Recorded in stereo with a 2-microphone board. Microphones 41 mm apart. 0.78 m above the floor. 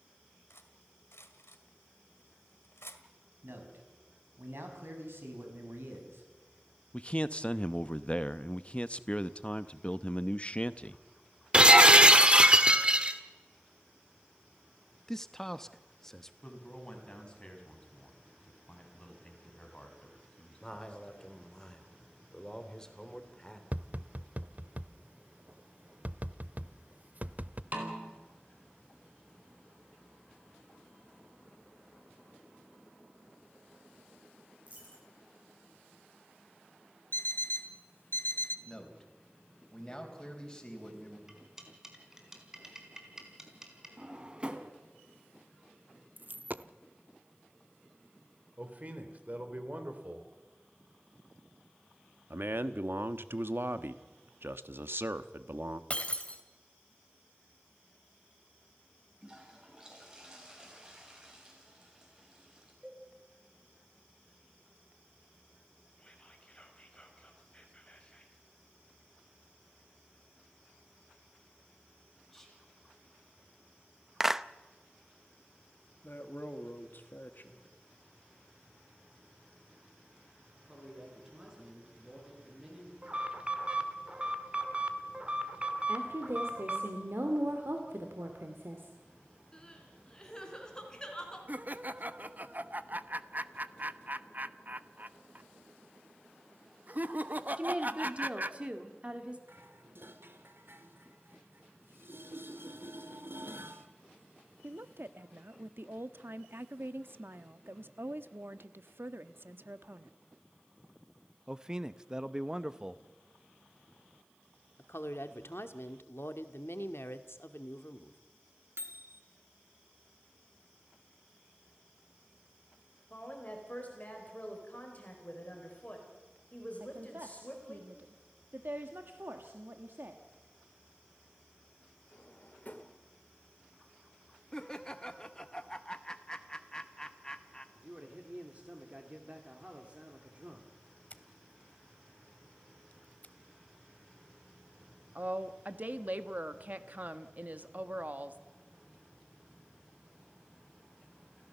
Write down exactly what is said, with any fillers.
Note, we now clearly see what memory is. We can't send him over there, and we can't spare the time to build him a new shanty. This task, says... So the girl went downstairs once more to find a little ink in her heart that refused. Mile after mile, along his homeward path. Note, we now clearly see what you... Oh, Phoenix, that'll be wonderful. A man belonged to his lobby, just as a serf had belonged. That railroad's fetching. After this, there seemed no more hope for the poor princess. He made a good deal, too, out of his... He looked at Edna with the old-time aggravating smile that was always warranted to further incense her opponent. Oh, Phoenix, that'll be wonderful. A colored advertisement lauded the many merits of a new vermouth. Following that first mad thrill of contact with it underfoot, he was I lifted confess, swiftly... that there is much force in what you say. If you were to hit me in the stomach, I'd give back a hollow sound like a drum. Oh, a day laborer can't come in his overalls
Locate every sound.
0.5 s cutlery clinking: 80° left, 1.8 m
3.4 s a man speaking: 65° right (ahead or behind), 5 m
6.9 s a man speaking: 30° left (ahead or behind), 0.7 m
11.5 s breaking glass: 25° right (ahead or behind), 1.4 m
15.1 s a man speaking: 10° left (ahead or behind), 0.7 m
16.4 s a man speaking: 25° left (ahead or behind), 4.5 m
20.6 s a man speaking: 15° left (ahead or behind), 3 m
23.7 s tapping: 40° right (ahead or behind), 0.7 m
27.7 s a snare drum: 40° right (ahead or behind), 4.5 m
34.7 s a dropped coin: 40° right (ahead or behind), 9 m
37.1 s an alarm clock: 60° left (ahead or behind), 1.7 m
38.6 s a man speaking: 15° left (ahead or behind), 4.5 m
41.3 s cutlery clinking: 10° right (ahead or behind), 4 m
44.0 s a drawer: 25° right (ahead or behind), 1.7 m
46.2 s a dropped coin: 45° right (ahead or behind), 0.6 m
48.6 s a man speaking: 35° right (ahead or behind), 3 m
52.3 s a man speaking: 60° right (ahead or behind), 1.1 m
55.9 s breaking glass: 30° left (ahead or behind), 1.9 m
59.2 s a toilet flushing: 20° right (ahead or behind), 6 m
62.8 s a cowbell: 20° right (ahead or behind), 9 m
66.0 s whispering: 25° left (ahead or behind), 5 m
72.3 s whispering: centre (ahead or behind), 5.5 m
74.2 s a clap: 5° right (ahead or behind), 0.5 m
76.0 s a man speaking: 50° left (ahead or behind), 1.7 m
80.5 s a woman speaking: 15° right (ahead or behind), 9.5 m
83.0 s an alarm: 30° right (ahead or behind), 2.0 m
85.9 s a woman speaking: 60° right (ahead or behind), 2.5 m
89.5 s crying: 20° left (ahead or behind), 4 m
91.5 s laughter: 40° right (ahead or behind), 1.0 m
97.6 s a woman speaking: 30° right (ahead or behind), 2 m
99.5 s dishes clattering: 65° right (ahead or behind), 1.7 m
104.6 s a woman speaking: 60° right (ahead or behind), 1.0 m
111.5 s a man speaking: 15° right (ahead or behind), 0.7 m
114.8 s a woman speaking: 75° left (ahead or behind), 1.5 m
118.8 s a microwave: 75° right (ahead or behind), 1.6 m
123.1 s a woman speaking: 40° left (ahead or behind), 4 m
126.8 s a woman speaking: 55° right (ahead or behind), 1.6 m
132.1 s a drawer: 40° left (ahead or behind), 1.5 m
134.5 s laughter: 15° left (ahead or behind), 0.9 m
137.8 s a man speaking: 35° right (ahead or behind), 2 m
141.1 s scissors: 35° left (ahead or behind), 1.0 m
145.2 s a woman speaking: 40° right (ahead or behind), 1.2 m